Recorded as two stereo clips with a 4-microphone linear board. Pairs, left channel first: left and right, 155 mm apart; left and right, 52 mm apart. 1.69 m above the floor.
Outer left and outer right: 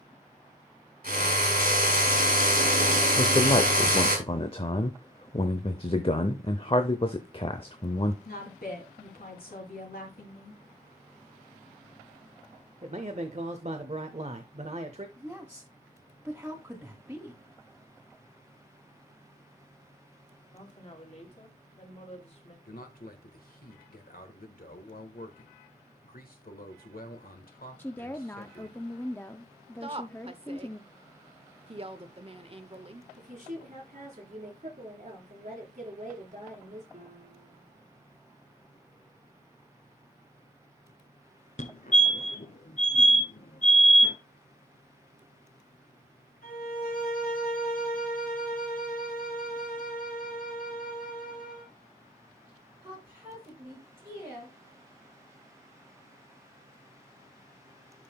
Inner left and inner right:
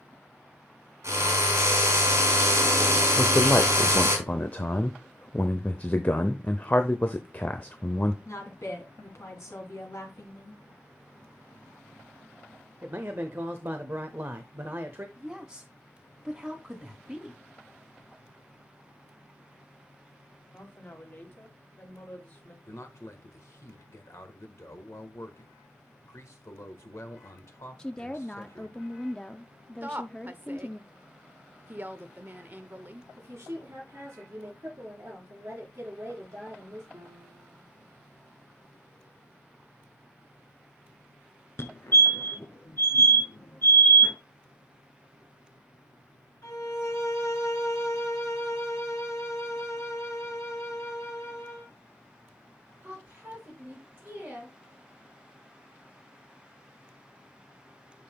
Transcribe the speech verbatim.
But the light was once upon a time. One invented a gun, and hardly was it cast when one... Not a bit, replied Sylvia, laughingly. It may have been caused by the bright light, but I attribute... Yes, but how could that be? Half an hour later, my mother smelled... Do not let the heat get out of the dough while working. Grease the loaves well on top. She dared not open the window, though Stop, she heard it continue. He yelled at the man angrily. If you shoot haphazard, you may cripple an elf and let it get away to die in this manner. How perfectly dear.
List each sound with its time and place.
1.0 s a drill: 75° right (ahead or behind), 4 m
3.2 s a man speaking: 35° left (ahead or behind), 0.6 m
8.2 s a woman speaking: 80° left, 3 m
12.8 s a man speaking: 45° right (ahead or behind), 0.7 m
15.2 s a woman speaking: 10° right (ahead or behind), 1.2 m
20.5 s a woman speaking: 40° left (ahead or behind), 3 m
22.7 s a man speaking: 75° left (ahead or behind), 1.4 m
27.8 s a woman speaking: 15° left (ahead or behind), 0.5 m
29.8 s a woman speaking: 40° right (ahead or behind), 0.7 m
33.2 s a woman speaking: 55° right (ahead or behind), 5 m
36.9 s a piano: 80° right, 2.5 m
41.6 s a fire alarm: 55° left (ahead or behind), 1.1 m
46.4 s a violin: 75° left (ahead or behind), 3 m
52.8 s a woman speaking: 35° right (ahead or behind), 6.5 m